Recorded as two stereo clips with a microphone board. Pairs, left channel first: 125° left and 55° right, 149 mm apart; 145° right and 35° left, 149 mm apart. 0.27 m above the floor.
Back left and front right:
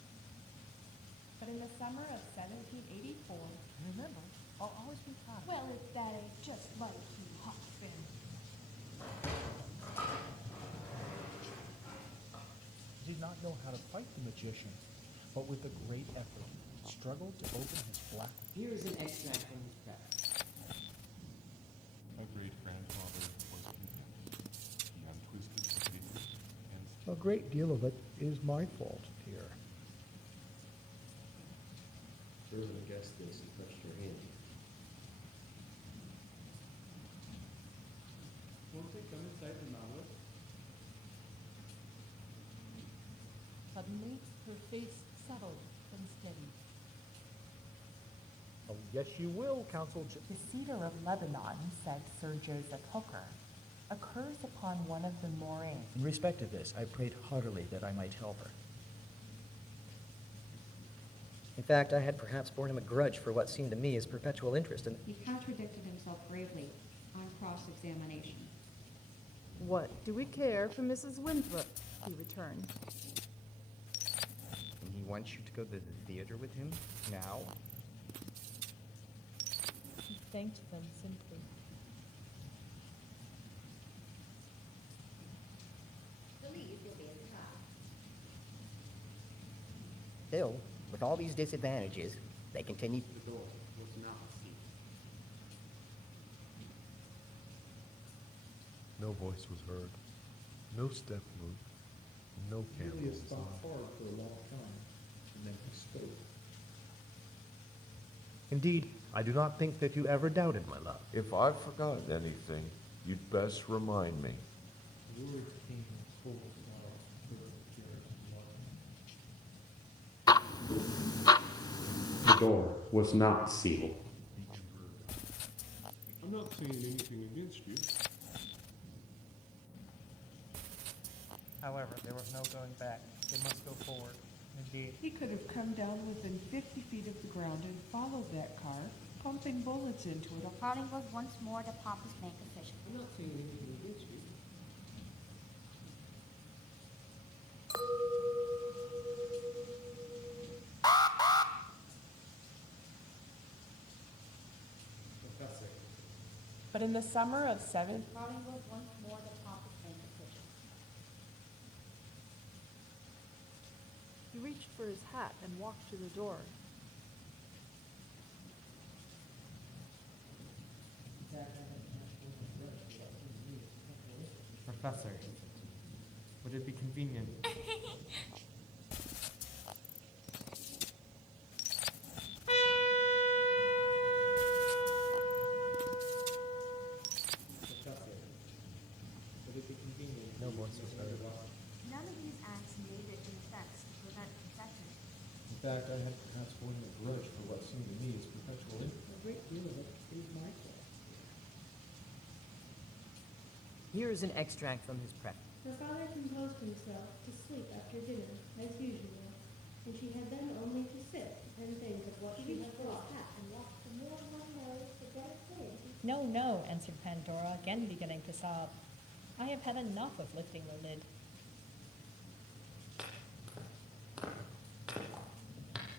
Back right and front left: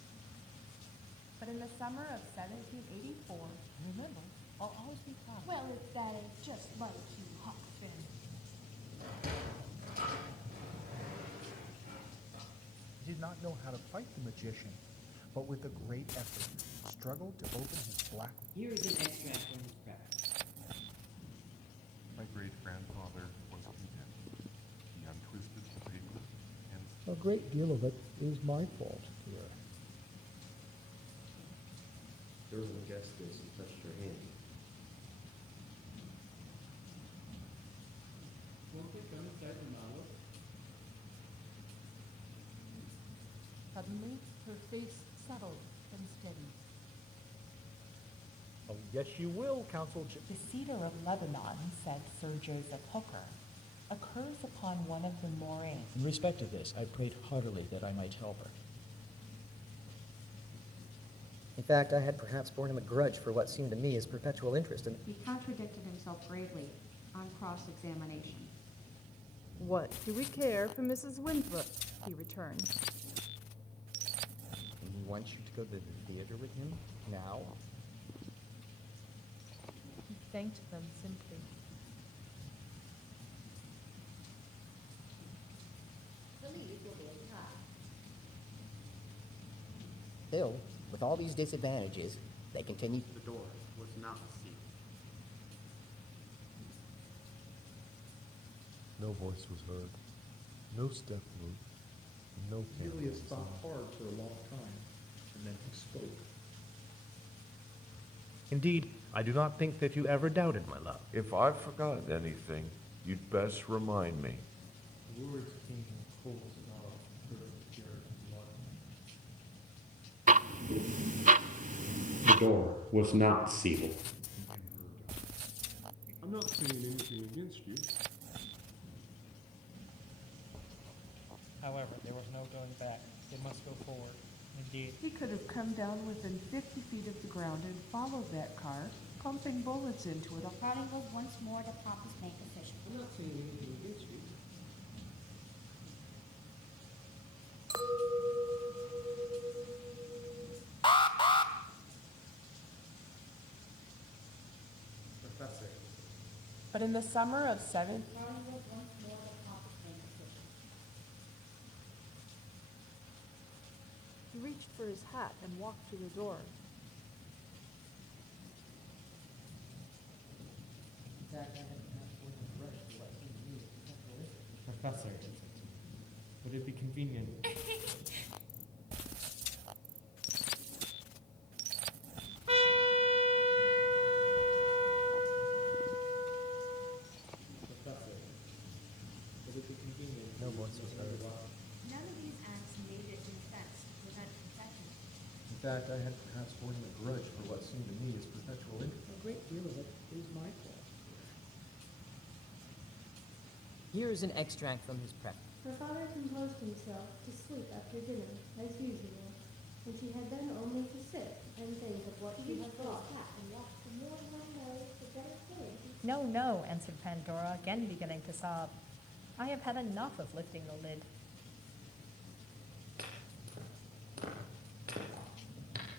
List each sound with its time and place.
1.4 s a woman speaking: 100° left, 1.8 m
3.8 s a man speaking: 175° left, 1.9 m
5.5 s a woman speaking: 80° left, 3 m
9.0 s a sliding door: 50° left, 10 m
13.0 s a man speaking: 25° right, 1.2 m
18.6 s a man speaking: 10° left, 7.5 m
22.2 s a man speaking: 80° right, 1.9 m
27.1 s a man speaking: 30° left, 1.0 m
32.5 s a man speaking: 110° left, 7 m
38.7 s a man speaking: 25° left, 7.5 m
43.8 s a woman speaking: 20° right, 2 m
48.7 s a man speaking: 20° right, 1.1 m
50.3 s a woman speaking: 115° right, 2.5 m
56.0 s a man speaking: 120° right, 1.4 m
61.6 s a man speaking: 45° left, 0.9 m
65.1 s a woman speaking: 145° left, 2.5 m
69.6 s a woman speaking: 165° left, 1.0 m
74.8 s a man speaking: 35° left, 1.0 m
80.1 s a woman speaking: 115° left, 1.2 m
86.4 s a woman speaking: 100° left, 6.5 m
90.3 s a man speaking: 160° right, 1.0 m
93.1 s a man speaking: 60° right, 4.5 m
99.0 s a man speaking: 45° left, 1.1 m
102.7 s a man speaking: 130° left, 6 m
108.5 s a man speaking: 30° right, 0.9 m
111.1 s a man speaking: 95° left, 1.4 m
115.1 s a man speaking: 140° left, 7 m
120.3 s ticking: 60° left, 0.5 m
122.2 s a man speaking: 60° left, 5.5 m
124.3 s a man speaking: 125° right, 6 m
126.2 s a man speaking: 90° left, 3.5 m
131.6 s a man speaking: 170° right, 1.5 m
135.0 s a woman speaking: 150° left, 2.5 m
140.6 s a woman speaking: 155° right, 2.5 m
142.8 s a man speaking: 80° left, 6 m
147.7 s a clink: 10° right, 0.8 m
150.8 s an alarm: 175° left, 2.5 m
155.2 s a man speaking: 145° left, 5.5 m
156.7 s a woman speaking: 15° right, 1.7 m
158.1 s a woman speaking: 25° left, 7 m
164.3 s a woman speaking: 120° right, 1.0 m
171.2 s a man speaking: 55° right, 3 m
174.7 s a man speaking: 20° left, 2.5 m
177.4 s a giggle: 30° left, 1.4 m
182.5 s a trumpet: 80° left, 3.5 m
187.7 s a man speaking: 165° left, 4.5 m
190.4 s a man speaking: 10° right, 1.3 m
191.8 s a woman speaking: 55° left, 3.5 m
195.5 s a man speaking: 155° left, 2.5 m
199.1 s a man speaking: 130° left, 5 m
203.9 s a man speaking: straight behind, 1.1 m
205.6 s a woman speaking: 105° left, 8 m
212.4 s a woman speaking: 85° left, 5 m
213.8 s a woman speaking: 15° right, 6 m
216.0 s a woman speaking: 35° right, 1.9 m
223.0 s chopping: 30° left, 7 m